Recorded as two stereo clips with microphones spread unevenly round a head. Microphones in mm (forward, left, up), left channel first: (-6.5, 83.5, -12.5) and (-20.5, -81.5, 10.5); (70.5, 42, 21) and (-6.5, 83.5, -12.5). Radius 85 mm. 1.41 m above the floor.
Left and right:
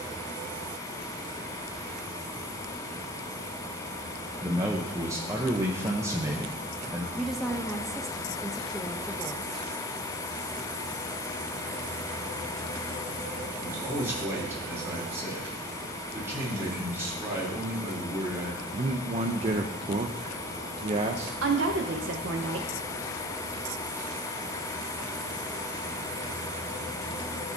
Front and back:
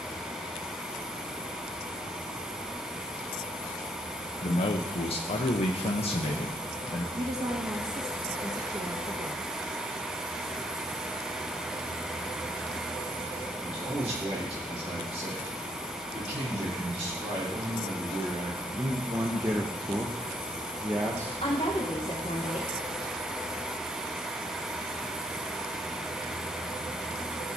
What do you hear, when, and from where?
4.4 s a man speaking: 20° right, 0.7 m
7.1 s a woman speaking: 170° left, 0.7 m
13.6 s a man speaking: 175° right, 3 m
18.7 s a man speaking: 150° right, 0.6 m
21.4 s a woman speaking: 75° right, 1.0 m